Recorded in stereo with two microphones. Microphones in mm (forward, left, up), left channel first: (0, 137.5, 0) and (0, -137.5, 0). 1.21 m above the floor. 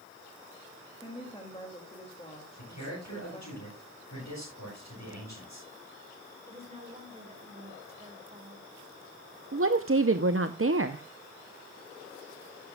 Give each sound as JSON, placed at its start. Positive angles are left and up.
{"t": 1.0, "sound": "a woman speaking", "side_deg": 20, "distance_m": 2.5}
{"t": 2.6, "sound": "a man speaking", "side_deg": 80, "distance_m": 9.0}
{"t": 6.5, "sound": "a woman speaking", "side_deg": -20, "distance_m": 5.0}
{"t": 9.5, "sound": "a woman speaking", "side_deg": -50, "distance_m": 0.7}